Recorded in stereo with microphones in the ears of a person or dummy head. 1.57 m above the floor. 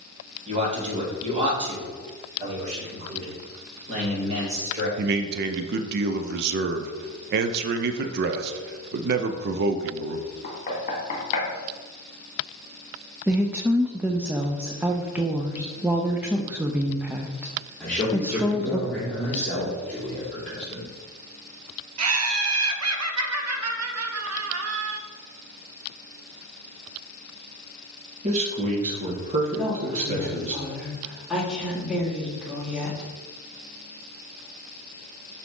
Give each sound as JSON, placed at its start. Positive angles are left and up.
{"t": 0.5, "sound": "a man speaking", "side_deg": -35, "distance_m": 2.5}
{"t": 5.0, "sound": "a man speaking", "side_deg": -60, "distance_m": 0.6}
{"t": 10.4, "sound": "knocking", "side_deg": 40, "distance_m": 1.9}
{"t": 13.3, "sound": "a woman speaking", "side_deg": -10, "distance_m": 0.5}
{"t": 17.8, "sound": "a man speaking", "side_deg": 5, "distance_m": 3.0}
{"t": 22.0, "sound": "laughter", "side_deg": -80, "distance_m": 1.0}
{"t": 28.2, "sound": "a man speaking", "side_deg": -40, "distance_m": 1.6}
{"t": 29.6, "sound": "a woman speaking", "side_deg": -5, "distance_m": 2.5}